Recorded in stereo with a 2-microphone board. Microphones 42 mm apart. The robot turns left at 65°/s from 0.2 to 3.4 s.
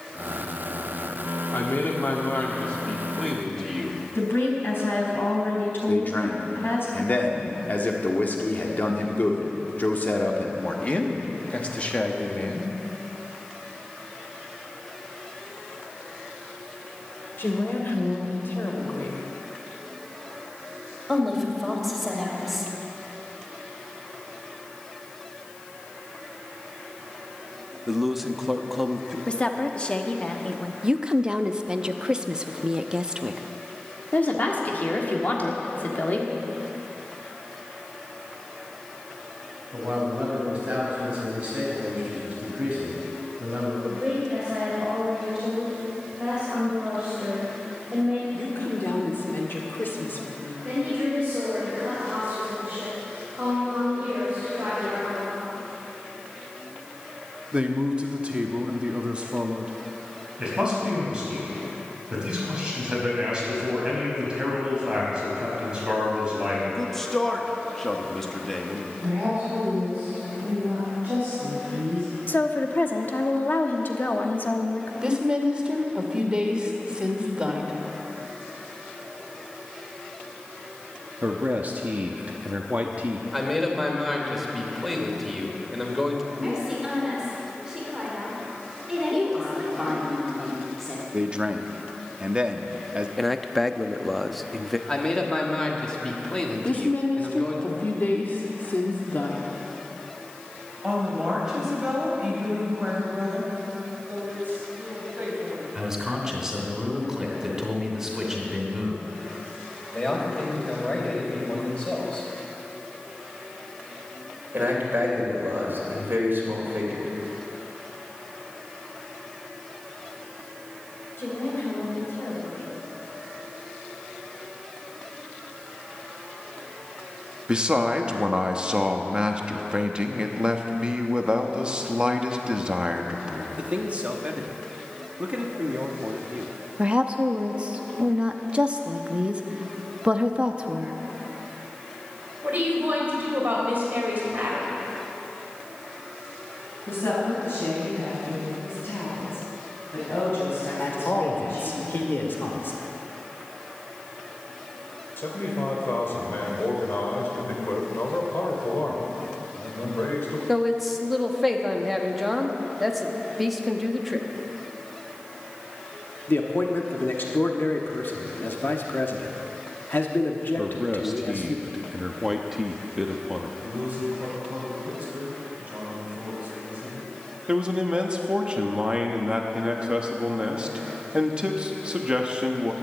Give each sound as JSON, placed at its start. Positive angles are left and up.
{"t": 1.5, "sound": "a man speaking", "azimuth_deg": 135, "distance_m": 1.5}
{"t": 4.2, "sound": "a woman speaking", "side_deg": 70, "distance_m": 4.0}
{"t": 5.9, "sound": "a man speaking", "side_deg": 50, "distance_m": 1.6}
{"t": 10.6, "sound": "a man speaking", "side_deg": 35, "distance_m": 1.3}
{"t": 17.4, "sound": "a woman speaking", "side_deg": 65, "distance_m": 2.0}
{"t": 21.1, "sound": "a woman speaking", "side_deg": 0, "distance_m": 2.5}
{"t": 27.9, "sound": "a man speaking", "side_deg": -5, "distance_m": 0.8}
{"t": 29.3, "sound": "a woman speaking", "side_deg": 30, "distance_m": 1.0}
{"t": 30.8, "sound": "a woman speaking", "side_deg": -20, "distance_m": 0.5}
{"t": 34.1, "sound": "a woman speaking", "side_deg": 45, "distance_m": 1.6}
{"t": 39.7, "sound": "a man speaking", "side_deg": -35, "distance_m": 4.0}
{"t": 43.8, "sound": "a woman speaking", "side_deg": -20, "distance_m": 2.5}
{"t": 48.3, "sound": "a woman speaking", "side_deg": 60, "distance_m": 2.0}
{"t": 50.6, "sound": "a woman speaking", "side_deg": -30, "distance_m": 4.0}
{"t": 57.5, "sound": "a man speaking", "side_deg": -25, "distance_m": 0.9}
{"t": 60.4, "sound": "a man speaking", "side_deg": -25, "distance_m": 4.5}
{"t": 66.7, "sound": "a man speaking", "side_deg": 10, "distance_m": 1.1}
{"t": 69.0, "sound": "a woman speaking", "side_deg": -30, "distance_m": 6.0}
{"t": 72.3, "sound": "a woman speaking", "side_deg": 50, "distance_m": 1.1}
{"t": 75.0, "sound": "a woman speaking", "side_deg": -20, "distance_m": 1.8}
{"t": 81.2, "sound": "a man speaking", "side_deg": -40, "distance_m": 0.8}
{"t": 83.3, "sound": "a man speaking", "side_deg": 0, "distance_m": 2.0}
{"t": 86.3, "sound": "a woman speaking", "side_deg": -15, "distance_m": 2.5}
{"t": 89.1, "sound": "a woman speaking", "side_deg": 0, "distance_m": 1.7}
{"t": 91.1, "sound": "a man speaking", "side_deg": -25, "distance_m": 0.8}
{"t": 93.2, "sound": "a man speaking", "side_deg": 0, "distance_m": 0.6}
{"t": 94.9, "sound": "a man speaking", "side_deg": 20, "distance_m": 1.5}
{"t": 96.6, "sound": "a woman speaking", "side_deg": 45, "distance_m": 1.1}
{"t": 100.8, "sound": "a woman speaking", "side_deg": -15, "distance_m": 3.5}
{"t": 104.1, "sound": "a woman speaking", "side_deg": -45, "distance_m": 4.5}
{"t": 105.8, "sound": "a man speaking", "side_deg": -10, "distance_m": 2.5}
{"t": 109.9, "sound": "a man speaking", "side_deg": 35, "distance_m": 3.5}
{"t": 114.5, "sound": "a man speaking", "side_deg": -60, "distance_m": 3.5}
{"t": 121.2, "sound": "a woman speaking", "side_deg": 70, "distance_m": 3.5}
{"t": 127.5, "sound": "a man speaking", "side_deg": -25, "distance_m": 1.0}
{"t": 133.6, "sound": "a man speaking", "side_deg": -35, "distance_m": 1.2}
{"t": 136.8, "sound": "a woman speaking", "side_deg": -30, "distance_m": 0.7}
{"t": 142.4, "sound": "a woman speaking", "side_deg": -45, "distance_m": 3.5}
{"t": 146.9, "sound": "a woman speaking", "side_deg": 65, "distance_m": 4.0}
{"t": 150.8, "sound": "a man speaking", "side_deg": 60, "distance_m": 2.0}
{"t": 155.2, "sound": "a man speaking", "side_deg": 60, "distance_m": 2.0}
{"t": 160.5, "sound": "a woman speaking", "side_deg": -5, "distance_m": 1.1}
{"t": 166.3, "sound": "a man speaking", "side_deg": 55, "distance_m": 1.0}
{"t": 170.6, "sound": "a man speaking", "side_deg": -10, "distance_m": 0.6}
{"t": 173.6, "sound": "a man speaking", "side_deg": -40, "distance_m": 4.0}
{"t": 177.5, "sound": "a man speaking", "side_deg": -25, "distance_m": 1.1}